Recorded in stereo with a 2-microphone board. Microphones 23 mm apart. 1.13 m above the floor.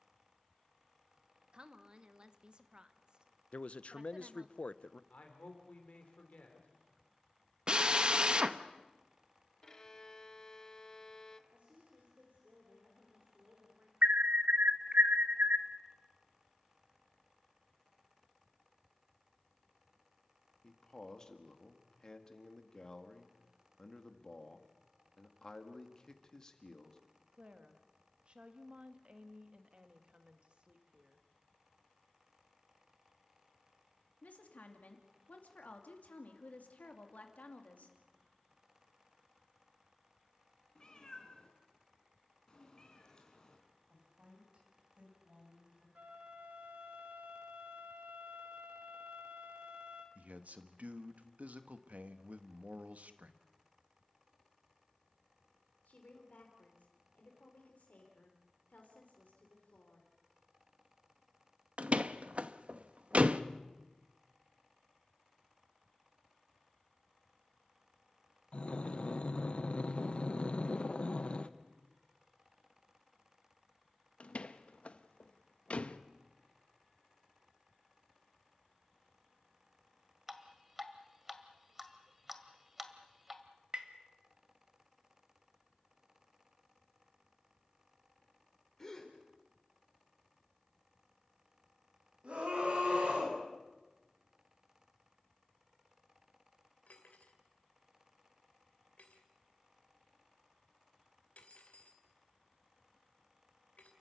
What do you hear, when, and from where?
1.5 s a woman speaking: 30° right (ahead or behind), 1.3 m
3.5 s a man speaking: 55° left (ahead or behind), 0.6 m
5.1 s a man speaking: 65° left (ahead or behind), 4 m
7.7 s a drill: 30° right (ahead or behind), 0.9 m
9.6 s a violin: 20° left (ahead or behind), 0.9 m
11.5 s a woman speaking: 50° right (ahead or behind), 4 m
14.0 s an alarm: 85° right, 1.3 m
20.6 s a man speaking: 20° left (ahead or behind), 1.9 m
27.3 s a woman speaking: 50° right (ahead or behind), 1.8 m
34.2 s a woman speaking: 70° left (ahead or behind), 2.5 m
40.8 s a cat meowing: 35° left (ahead or behind), 3.5 m
43.9 s a woman speaking: 45° right (ahead or behind), 7 m
46.0 s a flute: 70° right (ahead or behind), 2.5 m
50.1 s a man speaking: 75° right (ahead or behind), 1.4 m
55.9 s a woman speaking: 65° left (ahead or behind), 3 m
61.8 s a door slam: 60° right (ahead or behind), 0.8 m
68.5 s breathing: 50° left (ahead or behind), 0.8 m
74.2 s a door slam: 45° left (ahead or behind), 0.8 m
80.3 s dripping: 5° right (ahead or behind), 1.8 m
83.7 s tapping: 30° right (ahead or behind), 1.7 m
88.8 s a gasp: 15° left (ahead or behind), 4 m
92.2 s a scream: 45° right (ahead or behind), 8 m
96.9 s cutlery clinking: 60° left (ahead or behind), 2.5 m